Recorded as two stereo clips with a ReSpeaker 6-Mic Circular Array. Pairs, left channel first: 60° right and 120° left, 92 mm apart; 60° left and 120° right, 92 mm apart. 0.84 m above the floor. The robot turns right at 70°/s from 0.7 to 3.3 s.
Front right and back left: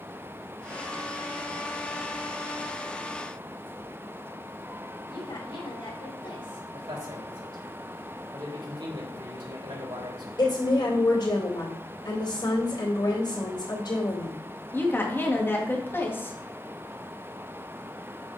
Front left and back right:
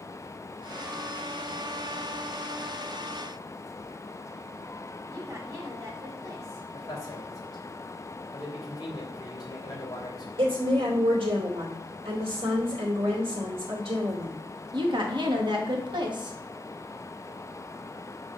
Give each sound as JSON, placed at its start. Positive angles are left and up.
{"t": 5.1, "sound": "a woman speaking", "azimuth_deg": -70, "distance_m": 1.9}
{"t": 6.7, "sound": "a man speaking", "azimuth_deg": 105, "distance_m": 3.0}
{"t": 10.4, "sound": "a woman speaking", "azimuth_deg": -100, "distance_m": 2.5}
{"t": 14.7, "sound": "a woman speaking", "azimuth_deg": -120, "distance_m": 1.3}